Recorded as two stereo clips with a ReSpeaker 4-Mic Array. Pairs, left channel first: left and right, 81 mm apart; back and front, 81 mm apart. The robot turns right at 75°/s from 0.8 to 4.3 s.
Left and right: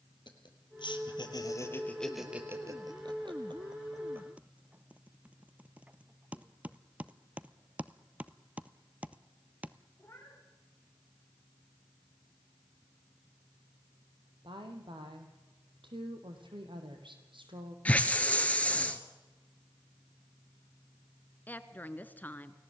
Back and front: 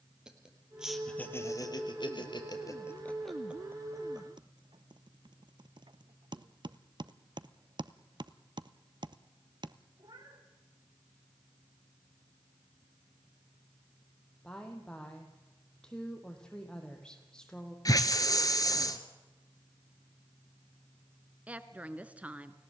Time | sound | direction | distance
0.3 | laughter | 80° left | 3 m
4.4 | typing on a keyboard | 15° right | 0.7 m
10.0 | a cat meowing | 25° left | 5 m
14.4 | a woman speaking | 100° right | 4 m
17.9 | a hiss | 160° left | 1.5 m
21.5 | a woman speaking | 50° left | 1.2 m